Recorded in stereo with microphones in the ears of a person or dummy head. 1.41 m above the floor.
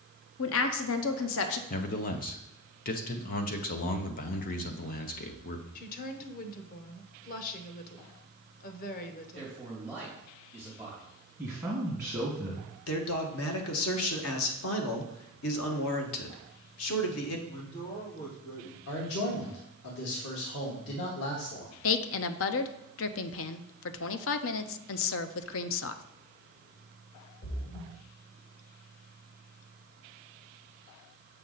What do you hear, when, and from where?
0.4 s a woman speaking: 70° left (ahead or behind), 0.7 m
1.7 s a man speaking: 50° left (ahead or behind), 0.8 m
5.8 s a woman speaking: 45° left (ahead or behind), 1.0 m
9.3 s a man speaking: 20° left (ahead or behind), 2.5 m
11.4 s a man speaking: centre (ahead or behind), 1.7 m
12.9 s a man speaking: 80° left, 1.5 m
17.5 s a man speaking: 50° left (ahead or behind), 4 m
18.9 s a man speaking: 65° left (ahead or behind), 1.4 m
21.8 s a woman speaking: 65° left (ahead or behind), 0.6 m
27.4 s a splash: 65° left (ahead or behind), 2 m